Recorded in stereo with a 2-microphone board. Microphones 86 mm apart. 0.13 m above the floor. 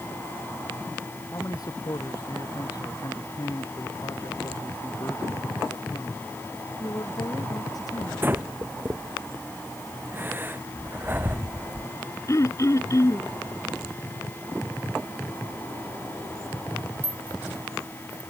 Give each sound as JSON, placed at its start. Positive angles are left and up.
{"t": 1.3, "sound": "a man speaking", "side_deg": 45}
{"t": 6.8, "sound": "a woman speaking", "side_deg": 45}
{"t": 8.2, "sound": "breathing", "side_deg": -25}
{"t": 12.3, "sound": "throat clearing", "side_deg": 40}
{"t": 17.0, "sound": "a rattle", "side_deg": -25}